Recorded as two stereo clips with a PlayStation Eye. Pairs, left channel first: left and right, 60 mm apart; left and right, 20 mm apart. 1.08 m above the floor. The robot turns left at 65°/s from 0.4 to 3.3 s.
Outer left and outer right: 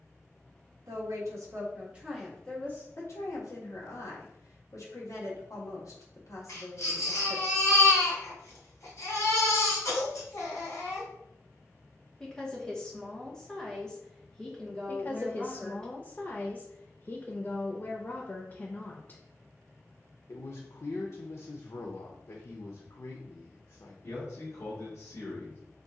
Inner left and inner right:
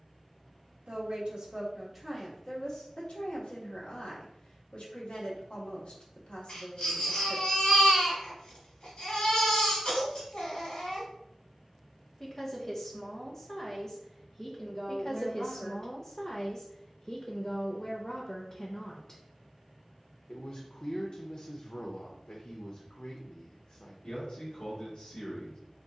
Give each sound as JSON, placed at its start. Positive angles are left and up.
{"t": 0.9, "sound": "a woman speaking", "azimuth_deg": -90, "distance_m": 1.3}
{"t": 6.5, "sound": "a baby crying", "side_deg": 60, "distance_m": 2.0}
{"t": 12.2, "sound": "a woman speaking", "side_deg": 15, "distance_m": 1.2}
{"t": 14.9, "sound": "a woman speaking", "side_deg": 35, "distance_m": 0.6}
{"t": 20.3, "sound": "a man speaking", "side_deg": 65, "distance_m": 0.6}
{"t": 24.0, "sound": "a man speaking", "side_deg": 65, "distance_m": 1.6}